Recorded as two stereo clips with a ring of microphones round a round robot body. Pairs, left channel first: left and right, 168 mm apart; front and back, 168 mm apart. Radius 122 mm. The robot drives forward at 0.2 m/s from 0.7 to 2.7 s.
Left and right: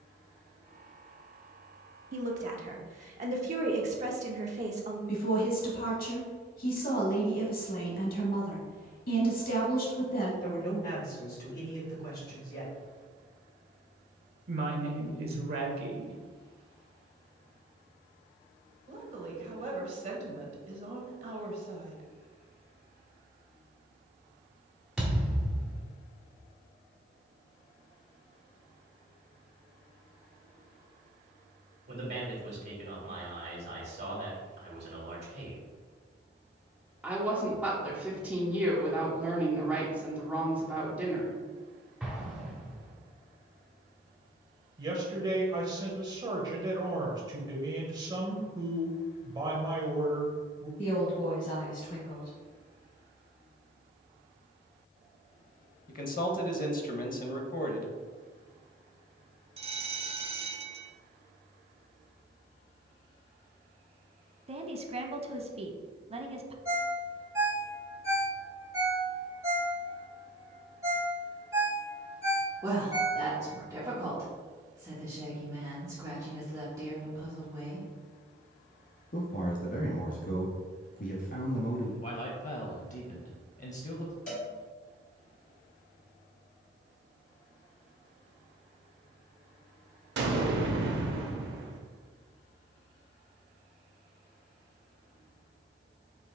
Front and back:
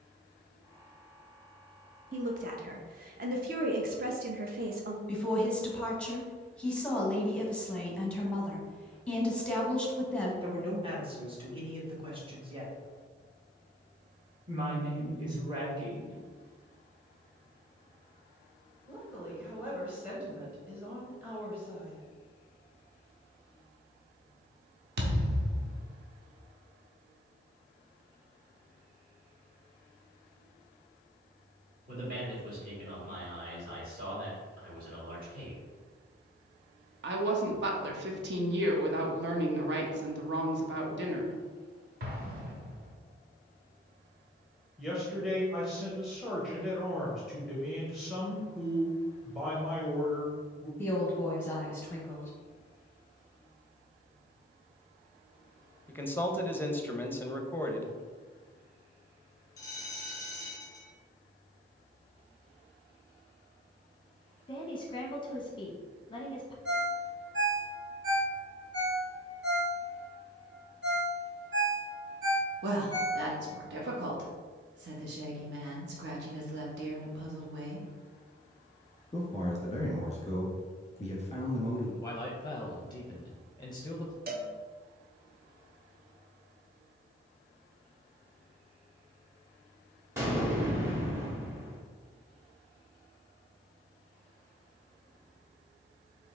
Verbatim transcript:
He looked at her, and the fury expressed in her face. Before his departure he saw Lady Eversleigh and her mother, and established with them. There were no answers to any of the questions yet. My name is Raggy. Luckily, however, sentiment is on our side. When the bandwidth was taken off my eyes, I saw that I was in a large cave. I wasn't butler fifteen year without learning the rights and the wrongs about dinner. Yesterday I sent a sergeant at arms to command some who, by my order... The old boy's eyes twinkled. He consulted his instruments and recorded. Vandy scrambled to his feet, letting his... Well, that's more difficult, said the Shaggy Man, scratching his left ear in a puzzled way. So far as the very Morse code, we have found the mode of... Twilight fell, deepened, and still the...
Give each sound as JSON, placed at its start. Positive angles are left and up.
{"t": 2.1, "sound": "a woman speaking", "azimuth_deg": -135, "distance_m": 0.5}
{"t": 5.1, "sound": "a woman speaking", "azimuth_deg": 80, "distance_m": 1.4}
{"t": 10.4, "sound": "a man speaking", "azimuth_deg": 125, "distance_m": 1.8}
{"t": 14.5, "sound": "a woman speaking", "azimuth_deg": -115, "distance_m": 1.1}
{"t": 18.9, "sound": "a woman speaking", "azimuth_deg": -100, "distance_m": 1.1}
{"t": 25.0, "sound": "a thud", "azimuth_deg": 180, "distance_m": 0.8}
{"t": 31.9, "sound": "a man speaking", "azimuth_deg": -130, "distance_m": 1.8}
{"t": 37.0, "sound": "a woman speaking", "azimuth_deg": -175, "distance_m": 0.9}
{"t": 42.0, "sound": "an explosion", "azimuth_deg": 180, "distance_m": 0.9}
{"t": 44.8, "sound": "a man speaking", "azimuth_deg": -95, "distance_m": 0.8}
{"t": 50.8, "sound": "a woman speaking", "azimuth_deg": 75, "distance_m": 1.1}
{"t": 55.9, "sound": "a man speaking", "azimuth_deg": 75, "distance_m": 0.8}
{"t": 59.6, "sound": "a bell", "azimuth_deg": -60, "distance_m": 0.9}
{"t": 64.5, "sound": "a woman speaking", "azimuth_deg": -50, "distance_m": 0.7}
{"t": 66.7, "sound": "a ringtone", "azimuth_deg": -165, "distance_m": 1.6}
{"t": 72.6, "sound": "a woman speaking", "azimuth_deg": -165, "distance_m": 0.8}
{"t": 79.1, "sound": "a man speaking", "azimuth_deg": 65, "distance_m": 1.3}
{"t": 82.0, "sound": "a man speaking", "azimuth_deg": 60, "distance_m": 0.7}
{"t": 84.3, "sound": "a cowbell", "azimuth_deg": 150, "distance_m": 1.0}
{"t": 90.2, "sound": "an explosion", "azimuth_deg": -100, "distance_m": 0.6}